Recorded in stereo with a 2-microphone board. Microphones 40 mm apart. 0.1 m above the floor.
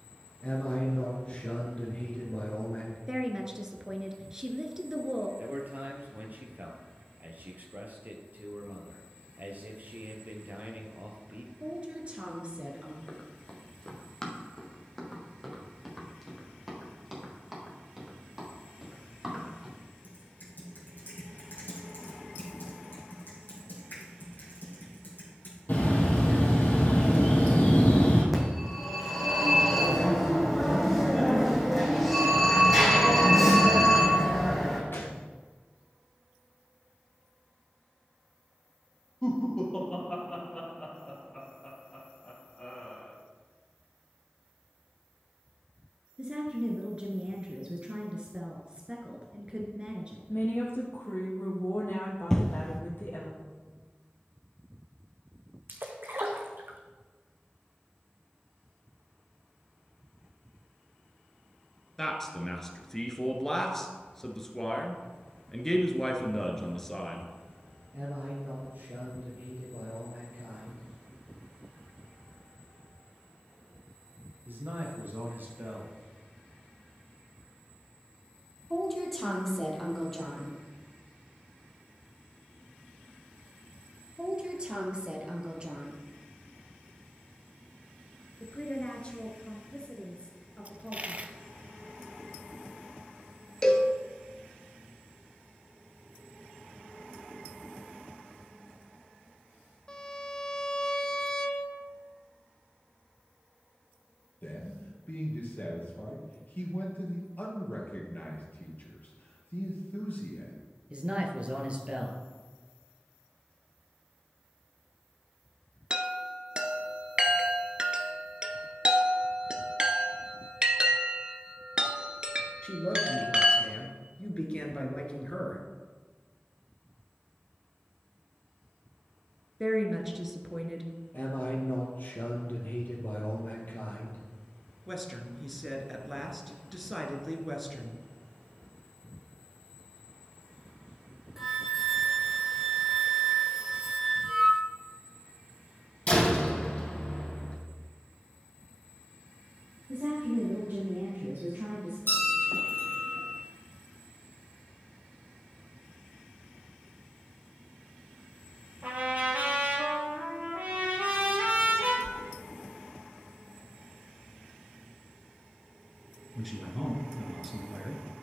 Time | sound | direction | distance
0.4 | a man speaking | 30° left (ahead or behind) | 1.9 m
3.1 | a woman speaking | 15° right (ahead or behind) | 1.3 m
5.4 | a man speaking | 45° right (ahead or behind) | 1.8 m
11.6 | a woman speaking | 30° right (ahead or behind) | 1.9 m
13.1 | running footsteps | 25° left (ahead or behind) | 2.5 m
20.0 | typing on a keyboard | 50° left (ahead or behind) | 4 m
25.7 | a bird | 50° left (ahead or behind) | 3.5 m
28.3 | a phone ringing | 5° right (ahead or behind) | 3 m
34.9 | a gunshot | 70° left (ahead or behind) | 1.6 m
39.2 | laughter | 20° left (ahead or behind) | 4 m
46.2 | a woman speaking | 25° right (ahead or behind) | 1.3 m
50.3 | a woman speaking | 70° left (ahead or behind) | 3 m
52.3 | an explosion | 15° left (ahead or behind) | 1.4 m
55.7 | a splash | 65° right (ahead or behind) | 1.8 m
62.0 | a man speaking | 10° left (ahead or behind) | 1.4 m
67.9 | a man speaking | 55° right (ahead or behind) | 3 m
74.5 | a man speaking | 60° right (ahead or behind) | 3.5 m
78.7 | a woman speaking | 5° left (ahead or behind) | 2.5 m
84.2 | a woman speaking | 25° right (ahead or behind) | 1.8 m
88.4 | a woman speaking | 30° left (ahead or behind) | 1.5 m
90.7 | a dropped coin | 40° right (ahead or behind) | 0.6 m
93.6 | a cowbell | 20° left (ahead or behind) | 1.3 m
99.9 | a violin | 15° left (ahead or behind) | 0.8 m
104.4 | a man speaking | 50° left (ahead or behind) | 2.5 m
110.9 | a man speaking | 30° right (ahead or behind) | 1.8 m
115.9 | a chime | 25° right (ahead or behind) | 0.9 m
122.6 | a man speaking | 30° left (ahead or behind) | 1.7 m
129.6 | a woman speaking | 5° right (ahead or behind) | 1.4 m
131.1 | a man speaking | 55° left (ahead or behind) | 2.5 m
134.9 | a man speaking | centre (ahead or behind) | 1.5 m
141.4 | a flute | 5° right (ahead or behind) | 1.0 m
146.1 | a door slam | 35° left (ahead or behind) | 3.5 m
149.9 | a woman speaking | 60° right (ahead or behind) | 3.5 m
152.1 | a bell | 65° left (ahead or behind) | 4 m
158.8 | a trumpet | 45° right (ahead or behind) | 2 m
162.0 | a whoosh | 30° right (ahead or behind) | 0.5 m
166.3 | a man speaking | centre (ahead or behind) | 1.8 m